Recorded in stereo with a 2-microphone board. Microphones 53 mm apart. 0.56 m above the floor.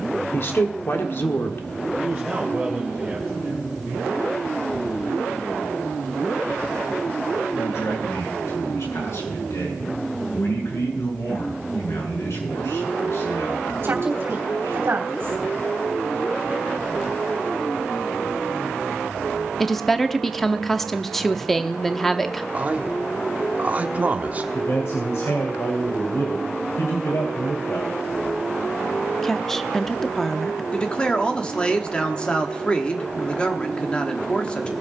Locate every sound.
0.3 s a woman speaking: 50° left (ahead or behind), 1.3 m
2.0 s a man speaking: 10° right (ahead or behind), 2.5 m
7.6 s a man speaking: 80° left, 7 m
13.8 s a woman speaking: 45° right (ahead or behind), 3 m
19.6 s a woman speaking: 5° left (ahead or behind), 0.8 m
22.5 s a man speaking: 35° right (ahead or behind), 1.1 m
24.5 s a man speaking: 65° left (ahead or behind), 3 m
29.2 s a woman speaking: 5° left (ahead or behind), 0.6 m
30.7 s a man speaking: 20° left (ahead or behind), 1.2 m